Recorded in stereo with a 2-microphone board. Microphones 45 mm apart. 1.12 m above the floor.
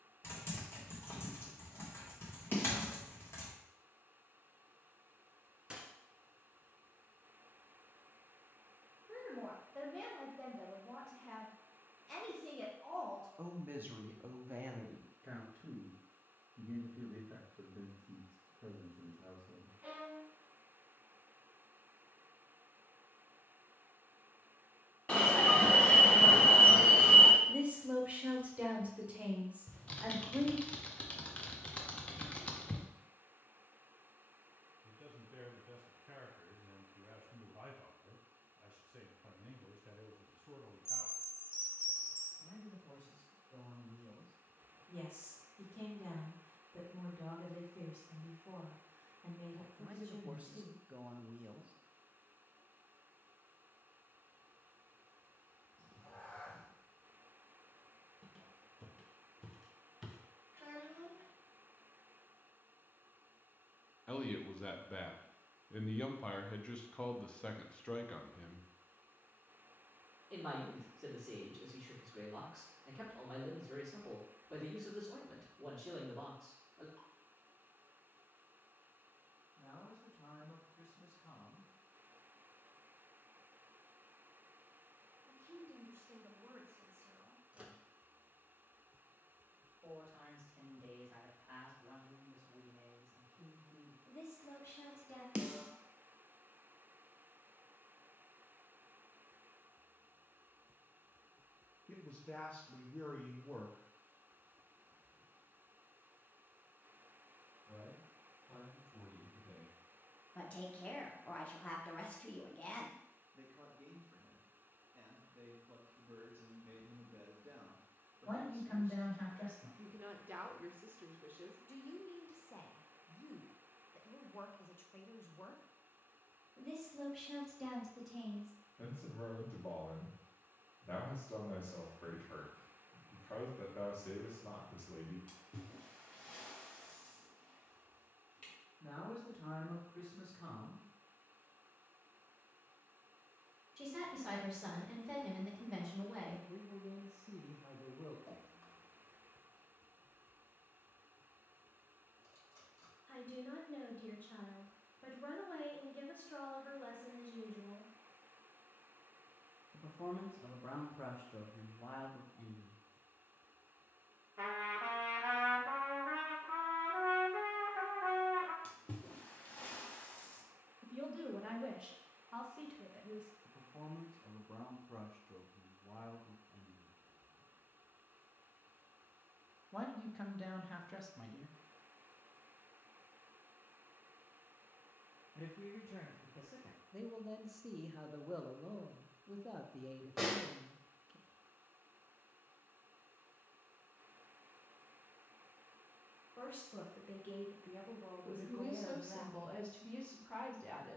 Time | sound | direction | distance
0.2 | typing on a keyboard | 65° left (ahead or behind) | 1.3 m
2.5 | a snare drum | 45° left (ahead or behind) | 1.9 m
5.7 | a dropped coin | 20° right (ahead or behind) | 1.1 m
9.1 | a woman speaking | centre (ahead or behind) | 0.7 m
13.4 | a woman speaking | 45° right (ahead or behind) | 0.6 m
15.2 | a man speaking | 20° right (ahead or behind) | 1.0 m
19.8 | a violin | 35° right (ahead or behind) | 0.5 m
25.1 | an alarm | 30° left (ahead or behind) | 1.0 m
27.4 | a woman speaking | 30° right (ahead or behind) | 0.9 m
29.7 | typing on a keyboard | 30° left (ahead or behind) | 0.6 m
34.8 | a man speaking | 30° right (ahead or behind) | 1.0 m
40.9 | a chime | 75° left (ahead or behind) | 1.3 m
42.4 | a man speaking | 35° left (ahead or behind) | 1.6 m
44.9 | a woman speaking | 55° left (ahead or behind) | 1.6 m
49.8 | a man speaking | 30° right (ahead or behind) | 0.5 m
55.8 | a cat meowing | 30° left (ahead or behind) | 0.7 m
58.2 | a squeak | 5° right (ahead or behind) | 0.7 m
60.5 | a child speaking | 60° right (ahead or behind) | 0.9 m
64.1 | a man speaking | 20° left (ahead or behind) | 0.5 m
70.3 | a man speaking | centre (ahead or behind) | 1.7 m
77.0 | dripping | 55° left (ahead or behind) | 1.3 m
79.6 | a man speaking | 60° left (ahead or behind) | 1.4 m
85.3 | a woman speaking | 55° right (ahead or behind) | 0.8 m
87.5 | a microwave | 30° right (ahead or behind) | 0.5 m
89.8 | a man speaking | 55° right (ahead or behind) | 1.4 m
94.0 | a woman speaking | 65° left (ahead or behind) | 1.3 m
95.3 | a snare drum | 25° right (ahead or behind) | 0.5 m
101.9 | a man speaking | 25° left (ahead or behind) | 0.7 m
107.7 | a man speaking | 60° left (ahead or behind) | 2 m
110.3 | a woman speaking | 30° left (ahead or behind) | 0.9 m
113.3 | a man speaking | 50° right (ahead or behind) | 1.0 m
118.2 | a man speaking | 30° left (ahead or behind) | 1.6 m
119.8 | a woman speaking | 45° right (ahead or behind) | 0.6 m
121.7 | a woman speaking | 55° left (ahead or behind) | 0.6 m
126.6 | a woman speaking | 5° right (ahead or behind) | 1.3 m
128.8 | a man speaking | 45° left (ahead or behind) | 1.1 m
135.3 | a splash | 25° left (ahead or behind) | 1.3 m
138.8 | a man speaking | 25° left (ahead or behind) | 1.5 m
143.8 | a woman speaking | 15° right (ahead or behind) | 1.7 m
146.5 | a man speaking | 70° left (ahead or behind) | 0.7 m
148.3 | dripping | 75° left (ahead or behind) | 1.1 m
153.1 | a woman speaking | 40° left (ahead or behind) | 1.0 m
159.7 | a man speaking | 50° left (ahead or behind) | 0.6 m
164.4 | a trumpet | 65° right (ahead or behind) | 0.9 m
168.7 | a splash | 35° left (ahead or behind) | 0.7 m
170.8 | a woman speaking | 20° right (ahead or behind) | 0.9 m
173.4 | a man speaking | 15° left (ahead or behind) | 0.5 m
179.7 | a man speaking | 10° left (ahead or behind) | 0.6 m
185.3 | a man speaking | 60° left (ahead or behind) | 0.5 m
186.9 | a man speaking | centre (ahead or behind) | 0.5 m
190.2 | a snare drum | centre (ahead or behind) | 0.9 m
196.4 | a woman speaking | 40° left (ahead or behind) | 1.0 m
198.2 | a woman speaking | 25° left (ahead or behind) | 0.7 m